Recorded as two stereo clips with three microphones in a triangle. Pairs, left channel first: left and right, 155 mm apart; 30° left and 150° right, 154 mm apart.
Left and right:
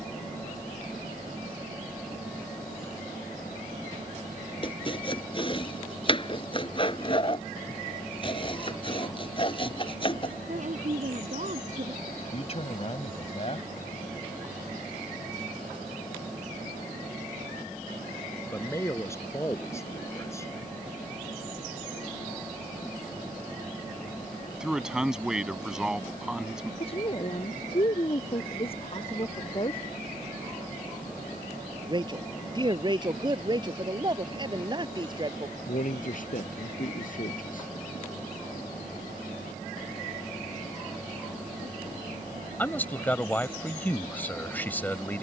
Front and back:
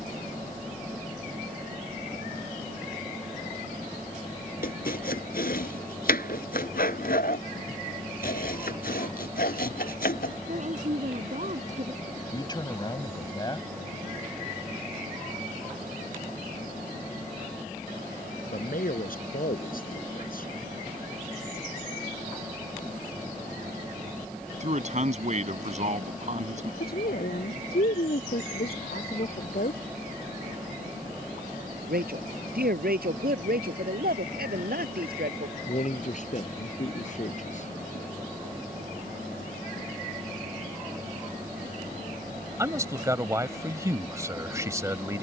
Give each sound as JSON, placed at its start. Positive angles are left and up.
{"t": 4.6, "sound": "chopping", "azimuth_deg": 35}
{"t": 10.5, "sound": "a woman speaking", "azimuth_deg": -120}
{"t": 12.2, "sound": "a man speaking", "azimuth_deg": 75}
{"t": 18.5, "sound": "a man speaking", "azimuth_deg": 20}
{"t": 24.5, "sound": "a man speaking", "azimuth_deg": -175}
{"t": 26.8, "sound": "a woman speaking", "azimuth_deg": 40}
{"t": 31.9, "sound": "a man speaking", "azimuth_deg": -150}
{"t": 35.7, "sound": "a man speaking", "azimuth_deg": 65}
{"t": 42.6, "sound": "a man speaking", "azimuth_deg": 160}